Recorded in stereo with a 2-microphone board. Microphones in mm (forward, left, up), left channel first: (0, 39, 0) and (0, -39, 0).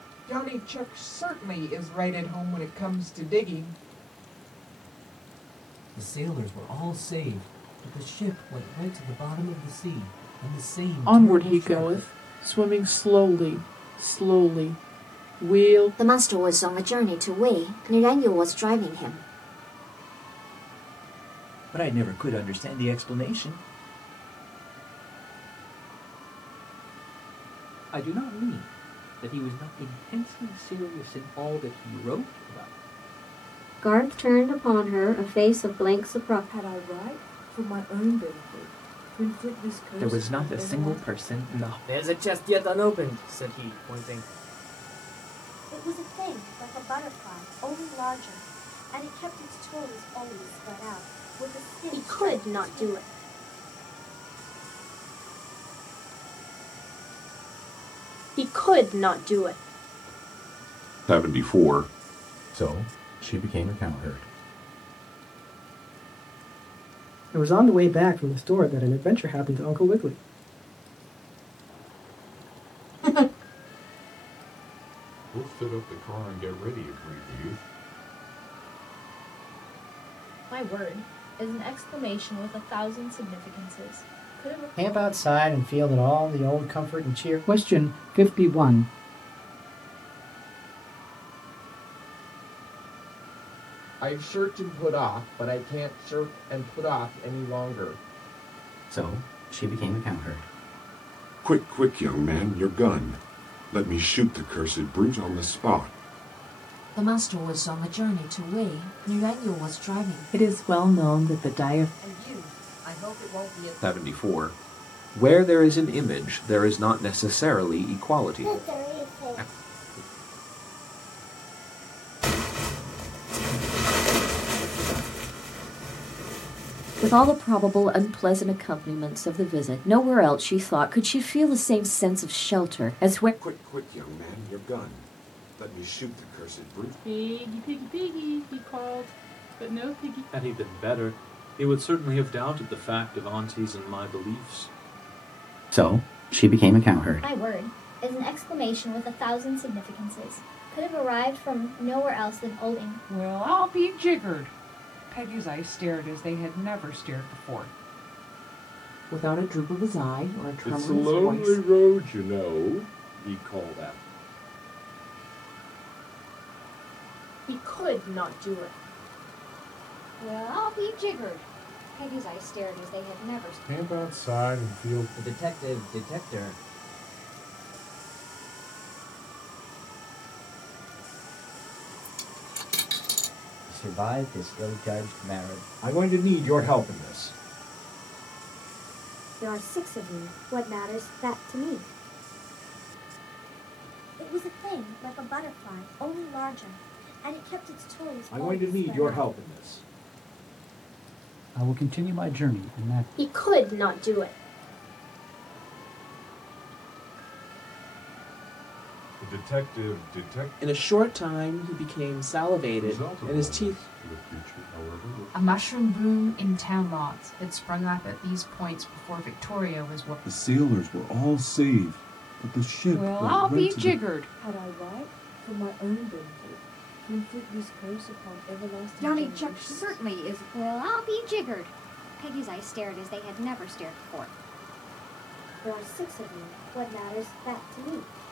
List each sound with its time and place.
0.3 s a woman speaking: 30° left (ahead or behind), 2.5 m
6.0 s a man speaking: 65° left (ahead or behind), 3 m
11.1 s a woman speaking: 20° right (ahead or behind), 0.8 m
16.0 s a woman speaking: 40° right (ahead or behind), 0.9 m
21.7 s a man speaking: 30° left (ahead or behind), 0.9 m
27.9 s a man speaking: 25° left (ahead or behind), 0.8 m
33.8 s a woman speaking: 15° left (ahead or behind), 1.5 m
36.5 s a woman speaking: 25° right (ahead or behind), 1.4 m
40.0 s a man speaking: 10° right (ahead or behind), 1.0 m
41.9 s a man speaking: 40° right (ahead or behind), 1.1 m
45.7 s a woman speaking: 40° left (ahead or behind), 2.5 m
51.9 s a woman speaking: 30° right (ahead or behind), 1.2 m
58.4 s a woman speaking: 10° left (ahead or behind), 1.1 m
61.1 s a man speaking: 15° right (ahead or behind), 0.7 m
62.5 s a man speaking: 10° left (ahead or behind), 1.2 m
67.3 s a man speaking: 20° right (ahead or behind), 0.9 m
73.0 s a giggle: 75° left (ahead or behind), 2 m
75.3 s a man speaking: 5° left (ahead or behind), 1.7 m
80.5 s a woman speaking: 25° left (ahead or behind), 2 m
84.8 s a man speaking: 5° right (ahead or behind), 1.4 m
87.5 s a man speaking: 15° right (ahead or behind), 0.7 m
94.0 s a woman speaking: 55° left (ahead or behind), 2.5 m
98.9 s a man speaking: 10° left (ahead or behind), 2 m
101.5 s a man speaking: 20° right (ahead or behind), 1.0 m
107.0 s a woman speaking: 65° left (ahead or behind), 3 m
110.3 s a woman speaking: 25° left (ahead or behind), 0.7 m
112.0 s a woman speaking: 30° left (ahead or behind), 2.5 m
113.8 s a man speaking: 20° left (ahead or behind), 0.7 m
118.4 s a child speaking: 20° left (ahead or behind), 0.9 m
122.2 s tearing paper: centre (ahead or behind), 0.8 m
127.0 s a woman speaking: 5° left (ahead or behind), 0.7 m
133.4 s a man speaking: 55° left (ahead or behind), 1.7 m
137.1 s a woman speaking: 15° right (ahead or behind), 0.9 m
140.3 s a man speaking: 10° right (ahead or behind), 1.4 m
145.7 s a man speaking: 20° right (ahead or behind), 0.6 m
147.2 s a woman speaking: 20° left (ahead or behind), 1.9 m
153.1 s a woman speaking: 20° right (ahead or behind), 1.2 m
159.1 s a woman speaking: 50° left (ahead or behind), 1.4 m
160.7 s a man speaking: 10° left (ahead or behind), 0.9 m
167.5 s a woman speaking: 35° left (ahead or behind), 2.5 m
170.2 s a woman speaking: 60° left (ahead or behind), 1.8 m
173.7 s a man speaking: 35° left (ahead or behind), 1.6 m
175.2 s a man speaking: 45° left (ahead or behind), 1.9 m
182.1 s a dropped coin: 40° left (ahead or behind), 2.5 m
183.7 s a man speaking: 10° right (ahead or behind), 1.5 m
185.8 s a man speaking: 50° left (ahead or behind), 1.8 m
189.4 s a woman speaking: 35° right (ahead or behind), 0.9 m
194.2 s a woman speaking: 50° left (ahead or behind), 2.5 m
198.3 s a man speaking: 40° left (ahead or behind), 1.2 m
201.6 s a man speaking: 25° right (ahead or behind), 1.1 m
203.2 s a woman speaking: 65° left (ahead or behind), 1.6 m
209.2 s a man speaking: 45° left (ahead or behind), 2.5 m
210.6 s a woman speaking: 5° right (ahead or behind), 1.4 m
212.8 s a man speaking: 65° left (ahead or behind), 2.5 m
215.3 s a woman speaking: 40° left (ahead or behind), 3 m
220.2 s a man speaking: 55° left (ahead or behind), 2.0 m
222.9 s a woman speaking: 5° right (ahead or behind), 0.6 m
224.4 s a woman speaking: 30° left (ahead or behind), 2.5 m
229.0 s a woman speaking: 10° right (ahead or behind), 1.1 m
230.5 s a woman speaking: 5° right (ahead or behind), 0.8 m
235.6 s a woman speaking: 65° left (ahead or behind), 1.6 m